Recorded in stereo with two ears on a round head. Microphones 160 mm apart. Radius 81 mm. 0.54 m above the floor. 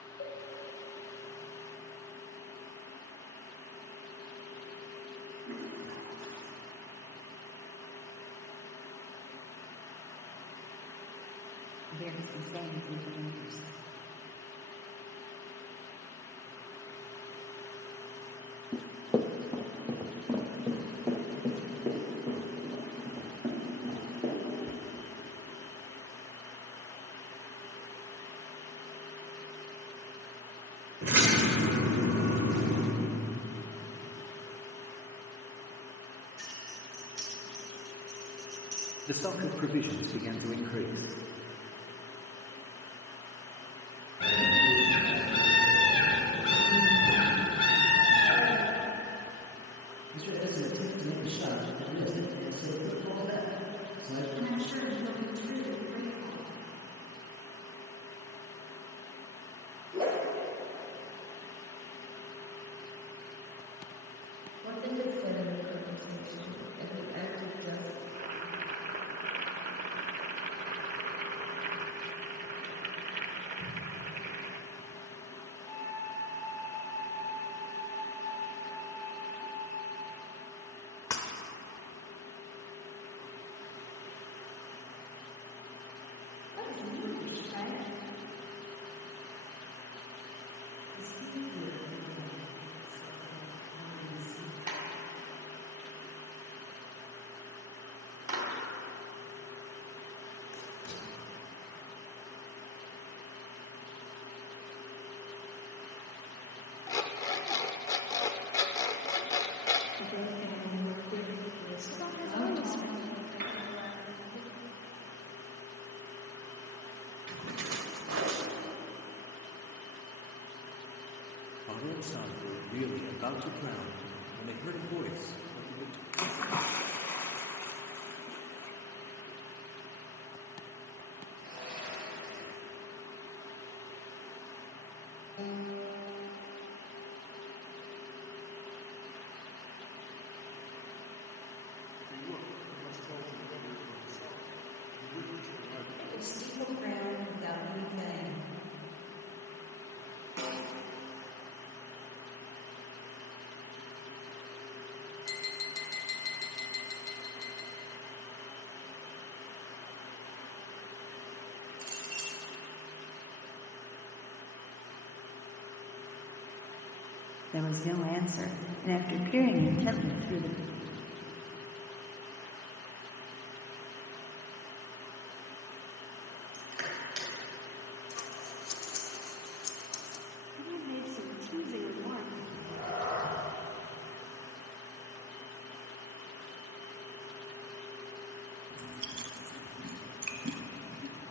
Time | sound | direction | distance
0.2 | a cowbell | 60° left (ahead or behind) | 2 m
5.5 | a toilet flushing | 65° right (ahead or behind) | 2.5 m
11.9 | a woman speaking | 5° right (ahead or behind) | 0.8 m
18.7 | running footsteps | 5° left (ahead or behind) | 0.7 m
24.7 | a cupboard door | 45° right (ahead or behind) | 0.7 m
31.0 | a splash | 65° right (ahead or behind) | 2 m
36.4 | keys jangling | 45° right (ahead or behind) | 3.5 m
39.1 | a man speaking | 10° left (ahead or behind) | 0.9 m
44.2 | a scream | 25° left (ahead or behind) | 3 m
50.1 | a man speaking | 45° right (ahead or behind) | 2.5 m
54.4 | a woman speaking | 70° right (ahead or behind) | 3 m
59.9 | a whoosh | 25° right (ahead or behind) | 2.5 m
64.6 | a woman speaking | 55° right (ahead or behind) | 3 m
68.1 | boiling | 45° right (ahead or behind) | 0.6 m
73.6 | an explosion | 30° right (ahead or behind) | 1.3 m
75.7 | a flute | centre (ahead or behind) | 3.5 m
81.1 | breaking glass | 15° left (ahead or behind) | 1.0 m
86.5 | a woman speaking | 10° left (ahead or behind) | 1.9 m
90.9 | a woman speaking | 15° right (ahead or behind) | 4 m
94.6 | a clap | 50° right (ahead or behind) | 1.9 m
100.5 | writing | 50° left (ahead or behind) | 2 m
106.9 | an alarm clock | 20° left (ahead or behind) | 0.5 m
110.0 | a woman speaking | 40° left (ahead or behind) | 1.1 m
111.9 | a woman speaking | 45° left (ahead or behind) | 1.1 m
113.4 | a piano | 60° right (ahead or behind) | 2 m
117.3 | a splash | 85° right | 0.7 m
121.7 | a man speaking | 30° left (ahead or behind) | 0.8 m
126.1 | a splash | 15° left (ahead or behind) | 0.6 m
131.3 | a sliding door | 25° right (ahead or behind) | 4 m
135.4 | a guitar | 45° left (ahead or behind) | 1.5 m
142.0 | a man speaking | 15° left (ahead or behind) | 1.3 m
146.0 | a woman speaking | 50° left (ahead or behind) | 2 m
150.4 | a snare drum | 75° right (ahead or behind) | 2 m
155.2 | tapping | 15° left (ahead or behind) | 1.2 m
161.8 | a clink | 50° right (ahead or behind) | 2.5 m
167.5 | a woman speaking | 10° left (ahead or behind) | 0.6 m
169.6 | an explosion | 60° right (ahead or behind) | 3.5 m
176.5 | crushing | 45° right (ahead or behind) | 2.5 m
178.1 | scissors | 55° left (ahead or behind) | 0.8 m
180.6 | a woman speaking | 40° right (ahead or behind) | 0.9 m
182.3 | a cat meowing | 45° right (ahead or behind) | 3.5 m
188.7 | chewing | 50° right (ahead or behind) | 0.8 m